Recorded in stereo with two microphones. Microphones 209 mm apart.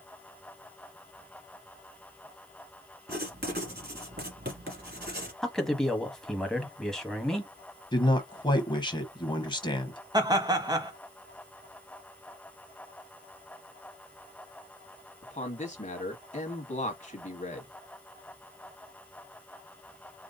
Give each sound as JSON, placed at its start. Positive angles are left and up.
{"t": 3.1, "sound": "writing", "side_deg": -50, "distance_m": 1.4}
{"t": 5.4, "sound": "a man speaking", "side_deg": 0, "distance_m": 1.0}
{"t": 7.9, "sound": "a man speaking", "side_deg": 20, "distance_m": 1.0}
{"t": 10.1, "sound": "laughter", "side_deg": -20, "distance_m": 1.0}
{"t": 15.2, "sound": "a man speaking", "side_deg": 35, "distance_m": 1.3}